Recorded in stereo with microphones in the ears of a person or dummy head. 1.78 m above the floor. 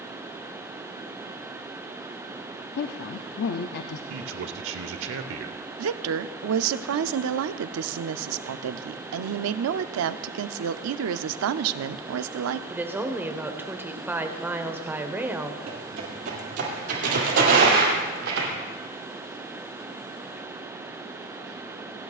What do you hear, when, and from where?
2.8 s a woman speaking: 50° left (ahead or behind), 0.5 m
4.1 s a man speaking: 65° right (ahead or behind), 0.8 m
5.8 s a woman speaking: 75° right (ahead or behind), 0.5 m
12.7 s a woman speaking: 10° right (ahead or behind), 1.1 m
15.7 s footsteps: 40° right (ahead or behind), 2.5 m; by 18.5 s 60° right (ahead or behind), 3.5 m